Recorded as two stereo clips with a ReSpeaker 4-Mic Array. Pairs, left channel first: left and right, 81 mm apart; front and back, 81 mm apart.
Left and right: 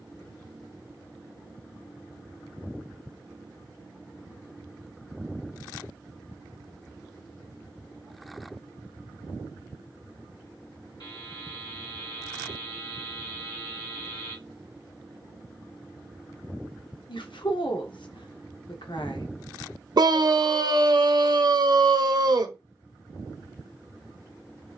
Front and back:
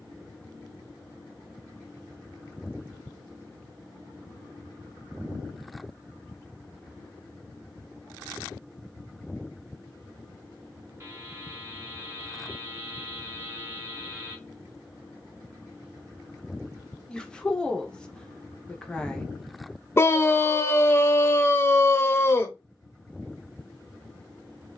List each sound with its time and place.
11.0 s a buzzer: 125° left, 1.6 m
17.1 s a woman speaking: 80° left, 0.8 m
20.0 s a scream: 60° right, 0.7 m